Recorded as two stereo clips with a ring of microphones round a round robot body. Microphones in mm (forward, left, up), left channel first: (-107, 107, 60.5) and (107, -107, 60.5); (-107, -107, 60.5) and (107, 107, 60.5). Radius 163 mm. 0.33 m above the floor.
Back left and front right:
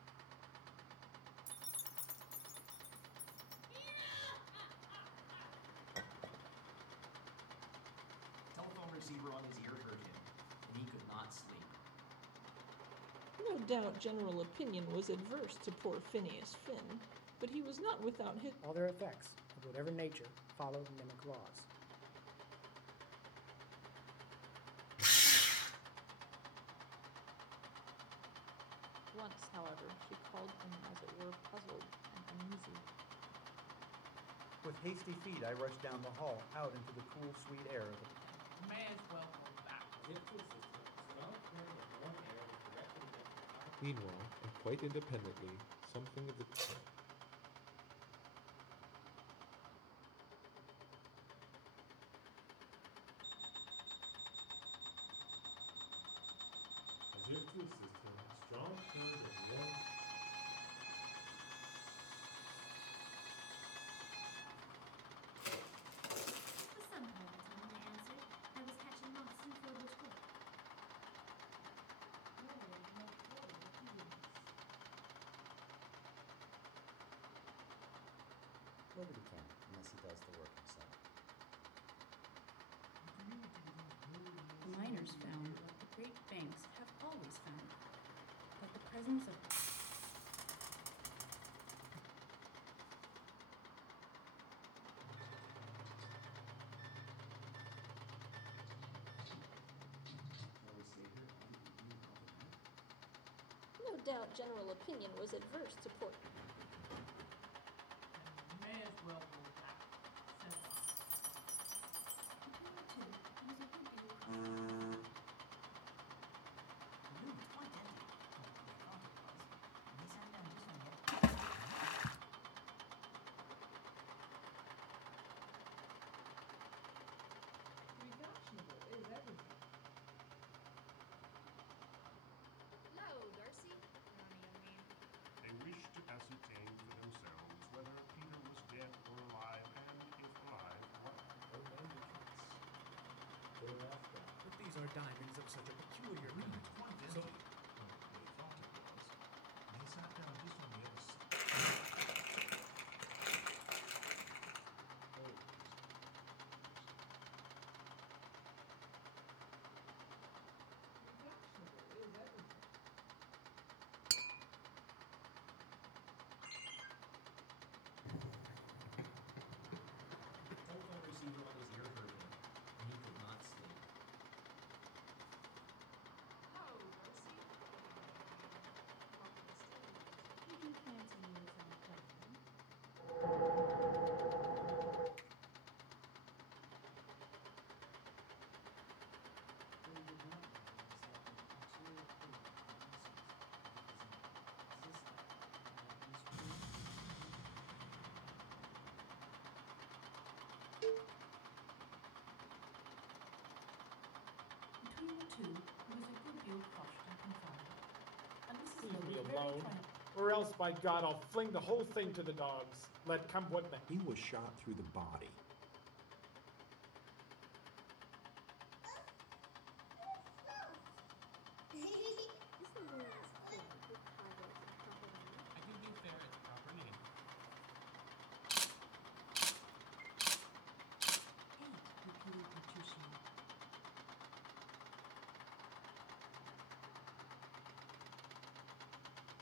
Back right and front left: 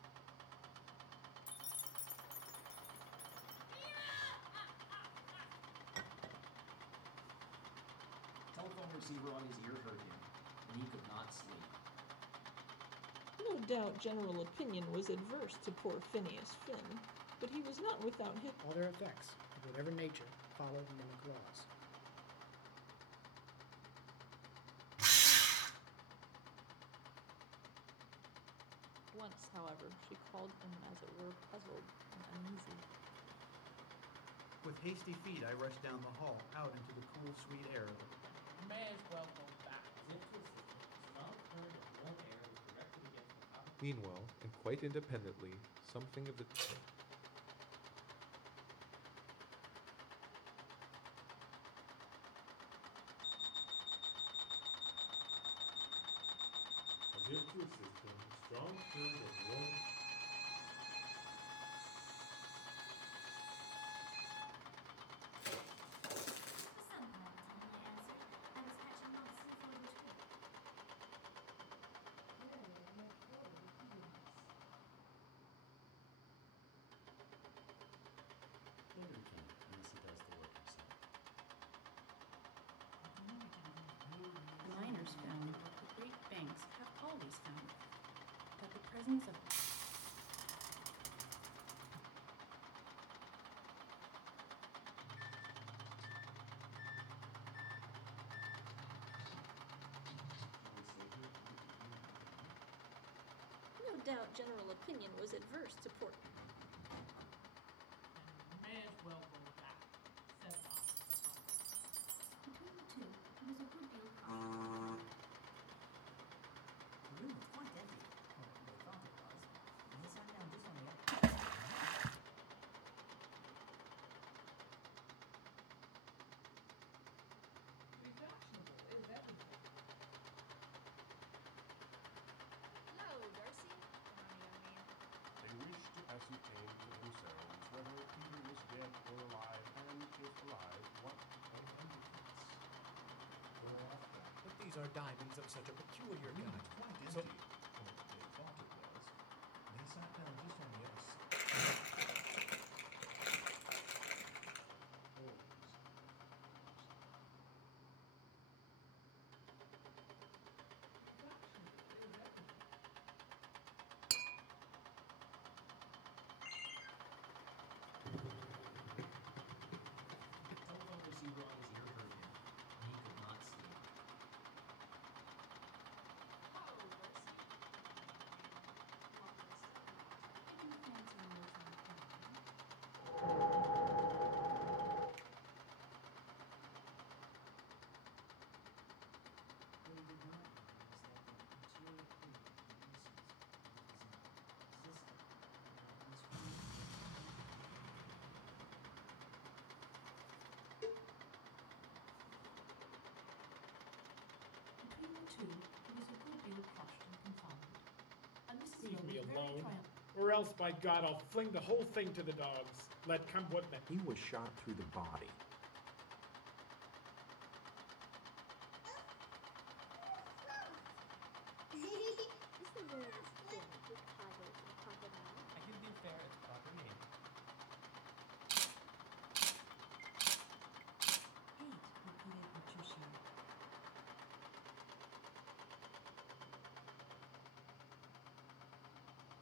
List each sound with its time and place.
1.5 s keys jangling: 75° right, 0.7 m; by 3.6 s 150° left, 3 m
3.7 s laughter: 155° right, 6 m
6.0 s a clink: 35° left, 1.4 m
8.5 s a man speaking: 150° left, 4 m
13.4 s a woman speaking: 90° right, 0.9 m
18.6 s a man speaking: 145° right, 1.0 m
25.0 s a drill: 70° left, 3.5 m
29.1 s a woman speaking: 5° left, 0.9 m
34.6 s a man speaking: 145° right, 1.2 m
38.2 s a woman speaking: 120° left, 2.5 m
40.0 s a man speaking: 160° right, 7.5 m
43.8 s a man speaking: 140° left, 0.9 m
46.5 s tape being pulled: 30° left, 2 m
53.2 s an alarm clock: 85° right, 1.2 m
57.1 s a man speaking: 170° left, 5.5 m
58.7 s a violin: 170° left, 5.5 m
65.4 s a crack: 170° left, 4 m
66.8 s a woman speaking: 135° right, 4.5 m
72.4 s a woman speaking: 170° right, 6.5 m
78.9 s a man speaking: 120° right, 1.7 m
83.0 s a man speaking: 170° right, 3 m
84.6 s a woman speaking: 90° left, 2 m
89.5 s frying: 40° left, 2.5 m
95.0 s a microwave: 150° right, 6.5 m
100.6 s a man speaking: 170° right, 5.5 m
103.8 s a woman speaking: 70° left, 1.4 m
106.2 s a rattle: 160° right, 10 m
108.2 s a woman speaking: 145° right, 6 m
110.5 s keys jangling: 70° left, 1.7 m
112.5 s a woman speaking: 80° left, 4.5 m
114.3 s typing on a keyboard: 160° right, 3 m
117.1 s a man speaking: 145° left, 3 m
121.1 s a splash: 95° left, 1.0 m
128.0 s a woman speaking: 145° right, 8.5 m
132.9 s a woman speaking: 90° left, 1.8 m
135.4 s a man speaking: 120° left, 2 m
141.5 s a man speaking: 160° right, 9 m
144.4 s a man speaking: 40° right, 1.7 m
146.2 s a man speaking: 165° left, 3 m
151.3 s crumpling: 175° left, 2.5 m
155.2 s a man speaking: 170° right, 5.5 m
161.0 s a woman speaking: 155° right, 8.5 m
164.1 s tapping: 5° left, 1.4 m
166.4 s a ringtone: 150° right, 7 m
168.1 s running footsteps: 105° left, 1.0 m; by 170.6 s 170° right, 3.5 m
170.7 s a man speaking: 150° right, 7 m
176.4 s a woman speaking: 145° right, 4 m
180.5 s a woman speaking: 45° left, 2.5 m
183.0 s a whoosh: straight behind, 3 m
185.2 s a finger snap: 50° left, 2 m
189.8 s a man speaking: 170° right, 7.5 m
196.3 s an explosion: 175° right, 2 m
200.8 s a cowbell: 50° right, 1.0 m
204.8 s a woman speaking: 140° right, 3.5 m
208.8 s a man speaking: 160° right, 1.7 m
213.9 s a man speaking: 35° right, 1.1 m
218.8 s a child speaking: 165° left, 5 m
222.6 s a woman speaking: 135° left, 1.0 m
225.6 s a man speaking: 15° right, 1.6 m
228.5 s a camera shutter: 45° left, 2 m
231.6 s a woman speaking: 155° left, 2.5 m